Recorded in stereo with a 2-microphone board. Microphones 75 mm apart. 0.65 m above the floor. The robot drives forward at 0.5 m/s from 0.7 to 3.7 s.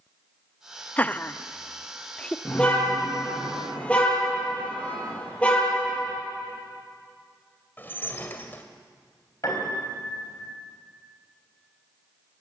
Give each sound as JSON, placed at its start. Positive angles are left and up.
{"t": 1.0, "sound": "laughter", "side_deg": 20, "distance_m": 0.6}
{"t": 2.5, "sound": "a car horn", "side_deg": 15, "distance_m": 9.0}
{"t": 7.8, "sound": "dishes clattering", "side_deg": 30, "distance_m": 2.0}
{"t": 9.4, "sound": "a piano", "side_deg": 45, "distance_m": 4.5}